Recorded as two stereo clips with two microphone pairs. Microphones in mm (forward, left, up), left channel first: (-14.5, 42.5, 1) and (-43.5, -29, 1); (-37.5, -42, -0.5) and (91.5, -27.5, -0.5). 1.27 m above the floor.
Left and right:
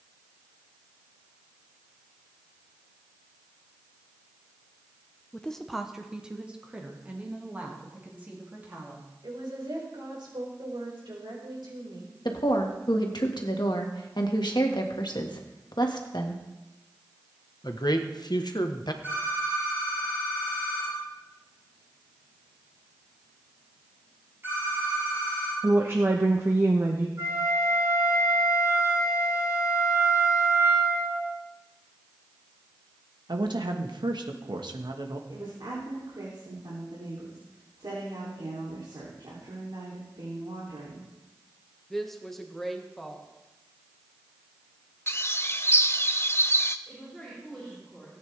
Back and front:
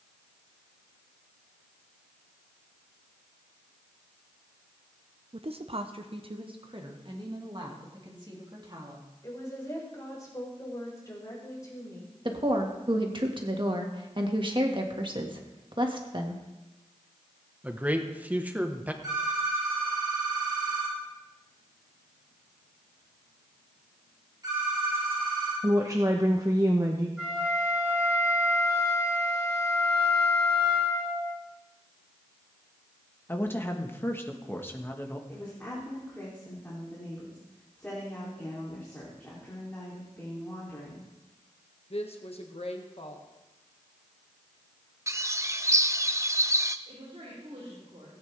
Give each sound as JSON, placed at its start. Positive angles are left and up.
{"t": 5.3, "sound": "a woman speaking", "azimuth_deg": -5, "distance_m": 0.5}
{"t": 9.2, "sound": "a woman speaking", "azimuth_deg": -110, "distance_m": 5.0}
{"t": 12.2, "sound": "a woman speaking", "azimuth_deg": 55, "distance_m": 1.6}
{"t": 17.6, "sound": "a man speaking", "azimuth_deg": 80, "distance_m": 1.1}
{"t": 19.0, "sound": "a phone ringing", "azimuth_deg": -50, "distance_m": 7.0}
{"t": 25.6, "sound": "a woman speaking", "azimuth_deg": -55, "distance_m": 0.9}
{"t": 27.2, "sound": "a flute", "azimuth_deg": -75, "distance_m": 7.5}
{"t": 33.3, "sound": "a woman speaking", "azimuth_deg": -100, "distance_m": 1.3}
{"t": 35.3, "sound": "a woman speaking", "azimuth_deg": -100, "distance_m": 3.0}
{"t": 41.9, "sound": "a woman speaking", "azimuth_deg": 155, "distance_m": 1.5}
{"t": 45.1, "sound": "a bird", "azimuth_deg": 50, "distance_m": 0.5}
{"t": 46.9, "sound": "a woman speaking", "azimuth_deg": -20, "distance_m": 4.0}